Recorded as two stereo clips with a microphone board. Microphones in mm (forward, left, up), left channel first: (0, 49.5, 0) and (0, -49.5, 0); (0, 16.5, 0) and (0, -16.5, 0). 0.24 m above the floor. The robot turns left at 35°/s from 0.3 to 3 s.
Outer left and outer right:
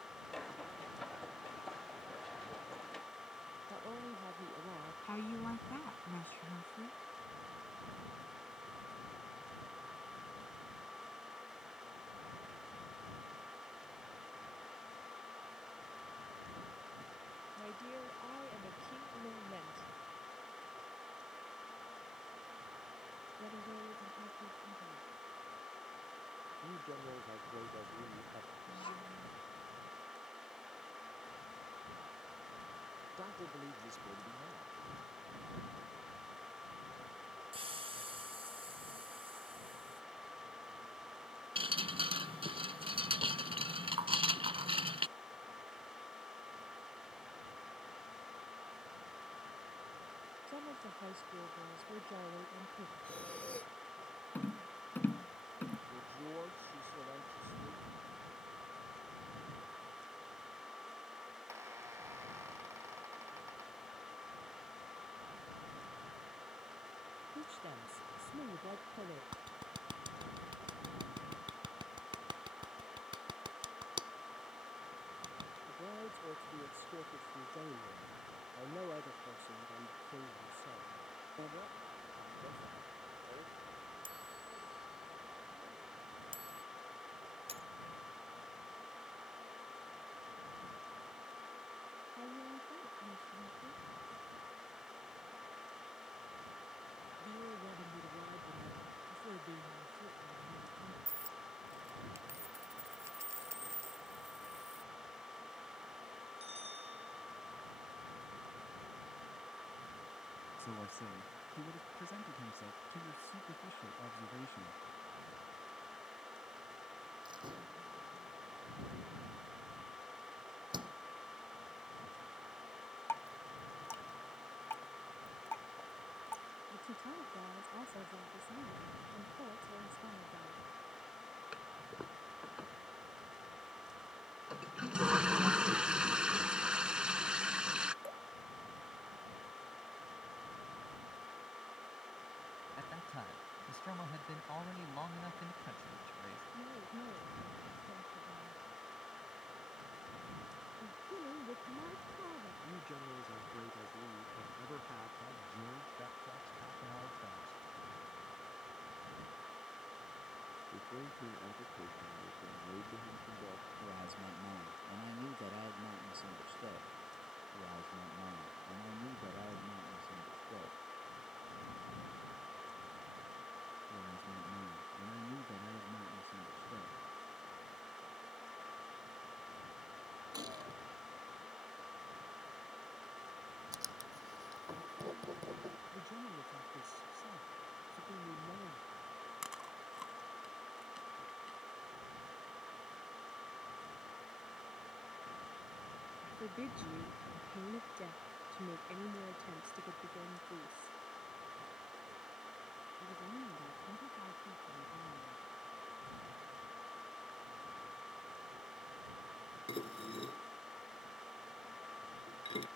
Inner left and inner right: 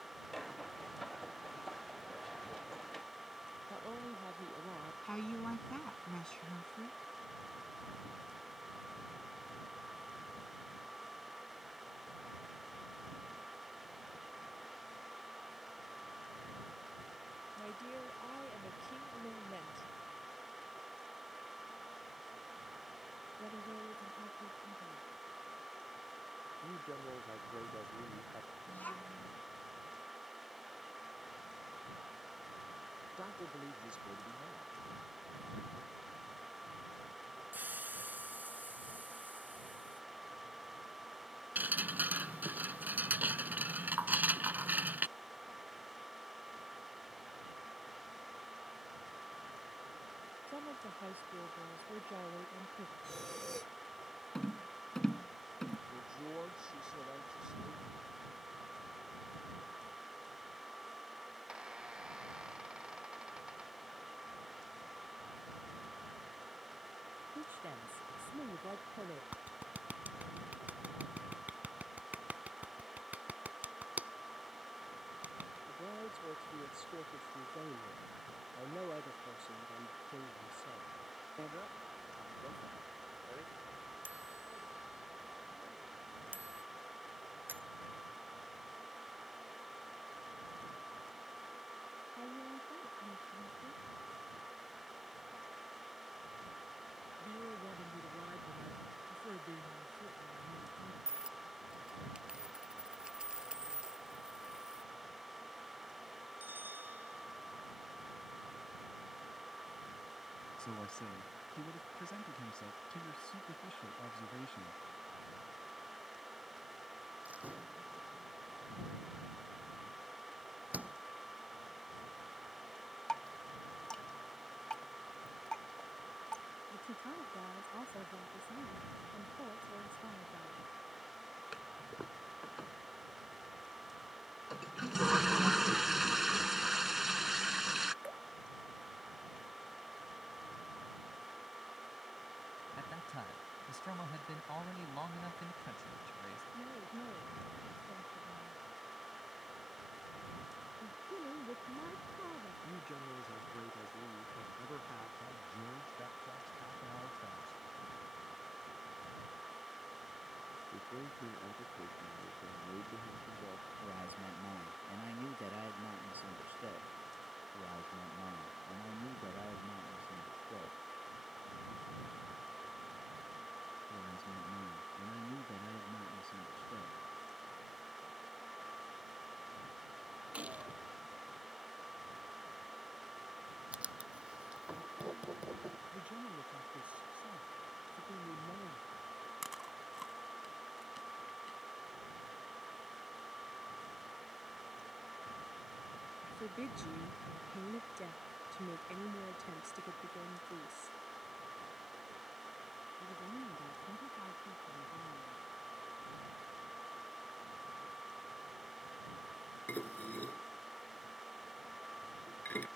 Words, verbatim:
But only have you allowed. How you like that, Master Humphrey? My dear, I am a king no lent. What a way of an awkward company. You generals have great agree up. Franco believes this boy to be mad. Some of the high school girls were jolly and pretty. Well, George, she said anxiously. Pitch dance, smooth like pillow. The brides were to be escorted from Zania, and no other person than the king himself. However, how you like that, Mister Humphrey? You were wanting me to ride with us before being uncertain on who to come. So I say, he would have presented himself to your superficial observation. The Teutonic God also got this name, and poets were inspired by it. At that time, Nostromo had been already long enough in the country to raise... No, no, beginning with my father. You generals as great as we have ever had. That George backtracks half an hour fast. Referring to an application which I made to him from Delft. Rise meant mine, and I knew that I had not misunderstood. Rise meant mine, and I knew that I had not misunderstood. Rise meant mine, and I knew that I had not misunderstood. The general of this self, keeping me known. I forbid you, on pain of death, to make any more attempts to get the gun loose. It was only about twenty-five feet from the ground.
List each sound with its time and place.
3.7 s a woman speaking: 30° right (ahead or behind)
5.0 s a woman speaking: 20° left (ahead or behind)
17.6 s a woman speaking: 5° right (ahead or behind)
23.4 s a woman speaking: 75° right (ahead or behind)
26.6 s a man speaking: 85° right
28.7 s a child speaking: 65° left (ahead or behind)
33.2 s a man speaking: 35° right (ahead or behind)
37.5 s a hiss: 70° right (ahead or behind)
41.5 s dripping: 65° right (ahead or behind)
50.5 s a woman speaking: 60° right (ahead or behind)
53.0 s breathing: 15° left (ahead or behind)
54.4 s a rattle: 20° left (ahead or behind)
55.9 s a man speaking: 20° right (ahead or behind)
61.5 s a squeak: 25° right (ahead or behind)
67.3 s a man speaking: 75° right (ahead or behind)
69.3 s a clap: 55° right (ahead or behind)
75.7 s a man speaking: 20° right (ahead or behind)
81.4 s a bicycle bell: 55° right (ahead or behind)
87.5 s breaking glass: 80° right
92.1 s a woman speaking: 35° right (ahead or behind)
97.2 s a woman speaking: 70° right (ahead or behind)
101.1 s a dropped coin: 30° right (ahead or behind)
106.4 s a bell: 90° right
110.6 s a man speaking: 25° left (ahead or behind)
117.2 s a door slam: 50° right (ahead or behind)
123.1 s dripping: 25° left (ahead or behind)
126.7 s a woman speaking: 55° right (ahead or behind)
131.5 s a toilet flushing: 10° right (ahead or behind)
138.0 s dripping: 65° right (ahead or behind)
142.8 s a man speaking: 10° left (ahead or behind)
146.5 s a woman speaking: 70° right (ahead or behind)
150.8 s a woman speaking: 30° right (ahead or behind)
152.6 s a man speaking: 5° right (ahead or behind)
155.2 s a man speaking: 10° left (ahead or behind)
160.7 s a man speaking: centre (ahead or behind)
163.8 s a man speaking: 60° right (ahead or behind)
167.5 s a man speaking: 55° right (ahead or behind)
173.9 s a man speaking: 20° left (ahead or behind)
180.3 s a gunshot: 40° right (ahead or behind)
183.7 s writing: 35° right (ahead or behind)
185.9 s a man speaking: 40° right (ahead or behind)
189.4 s chewing: 5° right (ahead or behind)
196.2 s a woman speaking: 10° right (ahead or behind)
203.0 s a woman speaking: 45° left (ahead or behind)
209.7 s dishes clattering: 65° left (ahead or behind)